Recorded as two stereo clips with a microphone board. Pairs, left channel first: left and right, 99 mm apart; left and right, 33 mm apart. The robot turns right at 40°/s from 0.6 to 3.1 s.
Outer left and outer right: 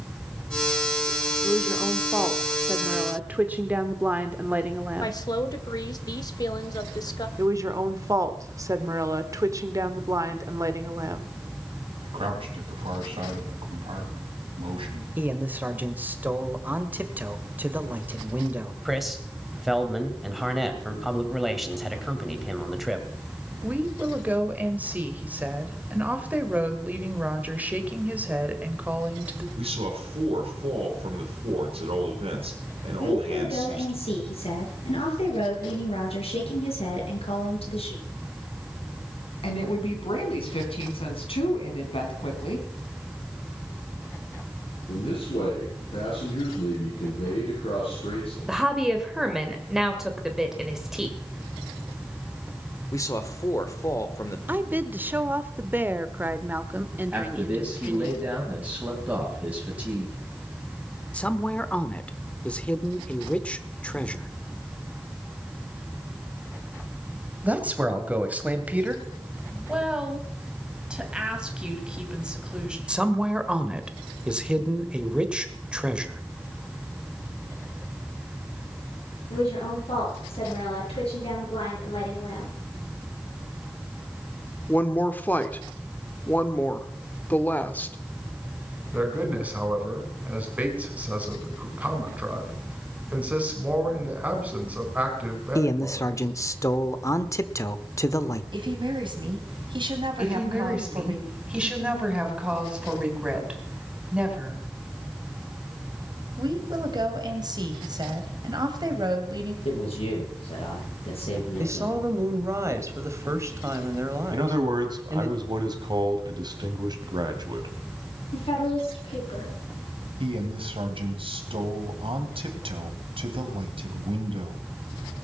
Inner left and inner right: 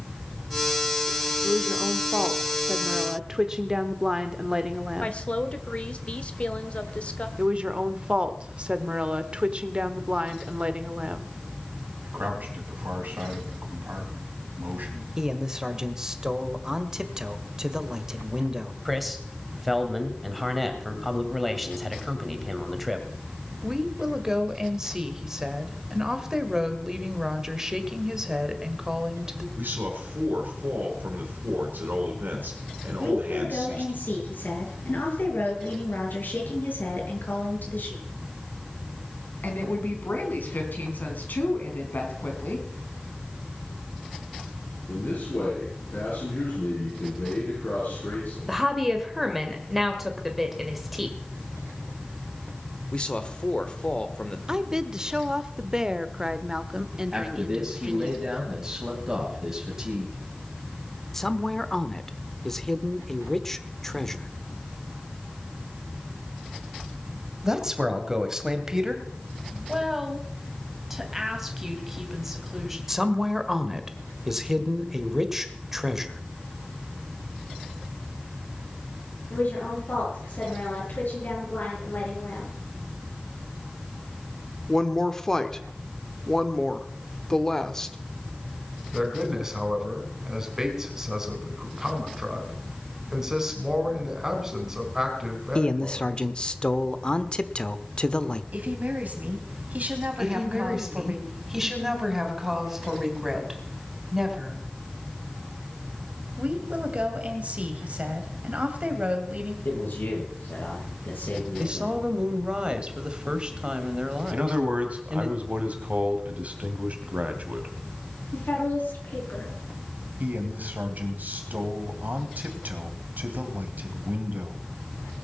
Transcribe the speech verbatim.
It was your own fault, said Marilla, twitching down the blind and lighting a lamp. By slow degrees, these feelings of disgust... It was your own fault, said Marilla, twitching down the blind and lighting a lamp. Crouched at the far side of the compartment, motioning. He and the sergeant stole on tiptoe to the lighted window. Chris, Feldman, and Harnett from Public Relations had accompanied him on the trip. We will go and see, he said, and off they rode, leaving Roger shaking his head and calling to the... We saw four fall from the thwarts at all events, and all hands ceased. We will go and see, he said, and off they rode, leaving Roger shaking his head and calling to the sheep. And it would be Braley's fifteen cents, too, ended Beth quickly. In this way, passengers may be conveyed across straits. The hobby of Herman now took the bit in his teeth. We saw four fall from the... I bid to show off the bear, cried Malcolm, entering After into this, he lay down and slept off his fatigue. Somewhere on it is hidden a rich treasure. That's where I'll go, exclaimed Peter. Well, to ask you to keep in seclusion. Somewhere on it is hidden a rich treasure. It was your own fault, said Marilla, twitching down the blind and lighting a lamp. One more fight. One more. The last. Their goodness, however, as Bates says of the Kukauma tribe, consists more in the absence of active... He and the sergeant stole on tiptoe to the light. If he marries me, he should never if have he marries cause me, for he should never have cause for regret. Never. We will go and see, he said, and off they rode, leading... It was you, said I, that saved me. They saw the moon rise for the first time in their lives. In other words, and I was what is called a distinguished graduate. The Federalist paper. He and the sergeant stole on tiptoe to the lighted window.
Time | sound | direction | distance
1.4 | a woman speaking | 10° left (ahead or behind) | 0.8 m
5.0 | a woman speaking | 40° left (ahead or behind) | 1.3 m
7.4 | a woman speaking | 35° right (ahead or behind) | 1.0 m
12.0 | a man speaking | 70° right (ahead or behind) | 4 m
15.2 | a man speaking | 20° right (ahead or behind) | 1.4 m
18.9 | a man speaking | centre (ahead or behind) | 2 m
23.6 | a woman speaking | 15° right (ahead or behind) | 1.7 m
29.6 | a man speaking | 80° right | 4 m
33.0 | a woman speaking | 85° left | 6 m
39.4 | a woman speaking | 70° left (ahead or behind) | 3.5 m
44.9 | a man speaking | 75° left (ahead or behind) | 7 m
48.5 | a woman speaking | 5° right (ahead or behind) | 1.7 m
52.9 | a man speaking | 30° left (ahead or behind) | 1.5 m
54.5 | a woman speaking | 20° right (ahead or behind) | 0.9 m
57.1 | a man speaking | 15° right (ahead or behind) | 3 m
61.1 | a woman speaking | 10° left (ahead or behind) | 0.9 m
67.4 | a man speaking | 15° right (ahead or behind) | 2 m
69.5 | a woman speaking | 10° right (ahead or behind) | 2.5 m
72.9 | a woman speaking | 10° right (ahead or behind) | 1.5 m
79.3 | a woman speaking | 70° left (ahead or behind) | 7.5 m
84.7 | a woman speaking | 15° left (ahead or behind) | 1.0 m
88.9 | a man speaking | 15° right (ahead or behind) | 4 m
95.5 | a man speaking | 30° left (ahead or behind) | 0.8 m
98.5 | a woman speaking | 55° right (ahead or behind) | 3 m
100.2 | a woman speaking | 10° right (ahead or behind) | 4 m
106.4 | a woman speaking | 45° right (ahead or behind) | 2.5 m
109.7 | a man speaking | 80° left | 7.5 m
111.6 | a woman speaking | 30° right (ahead or behind) | 1.9 m
114.3 | a man speaking | 45° right (ahead or behind) | 2.5 m
118.3 | a woman speaking | 75° left (ahead or behind) | 5.5 m
120.2 | a man speaking | 65° right (ahead or behind) | 2.5 m